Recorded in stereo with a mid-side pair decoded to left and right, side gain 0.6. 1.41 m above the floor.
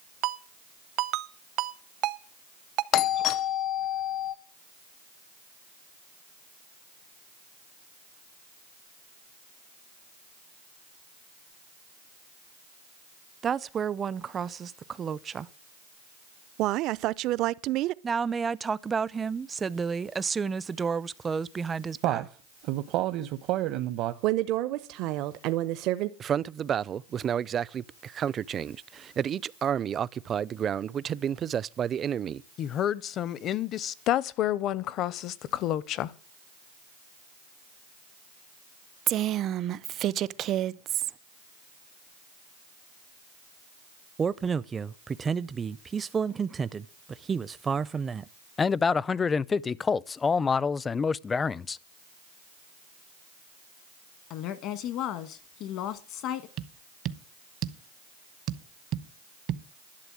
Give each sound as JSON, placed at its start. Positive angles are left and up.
{"t": 0.2, "sound": "a ringtone", "azimuth_deg": -65, "distance_m": 0.9}
{"t": 2.9, "sound": "a doorbell", "azimuth_deg": 60, "distance_m": 1.1}
{"t": 13.4, "sound": "a woman speaking", "azimuth_deg": -35, "distance_m": 0.7}
{"t": 16.6, "sound": "a woman speaking", "azimuth_deg": -65, "distance_m": 0.6}
{"t": 18.0, "sound": "a woman speaking", "azimuth_deg": -25, "distance_m": 0.6}
{"t": 22.0, "sound": "a man speaking", "azimuth_deg": -70, "distance_m": 1.0}
{"t": 24.2, "sound": "a woman speaking", "azimuth_deg": -70, "distance_m": 0.8}
{"t": 26.2, "sound": "a man speaking", "azimuth_deg": -40, "distance_m": 0.5}
{"t": 32.6, "sound": "a woman speaking", "azimuth_deg": 50, "distance_m": 0.7}
{"t": 34.1, "sound": "a woman speaking", "azimuth_deg": 60, "distance_m": 0.9}
{"t": 39.1, "sound": "a woman speaking", "azimuth_deg": -55, "distance_m": 0.8}
{"t": 44.2, "sound": "a man speaking", "azimuth_deg": -30, "distance_m": 0.5}
{"t": 48.6, "sound": "a man speaking", "azimuth_deg": 30, "distance_m": 0.6}
{"t": 54.3, "sound": "a woman speaking", "azimuth_deg": 65, "distance_m": 1.3}
{"t": 56.6, "sound": "tapping", "azimuth_deg": -60, "distance_m": 1.0}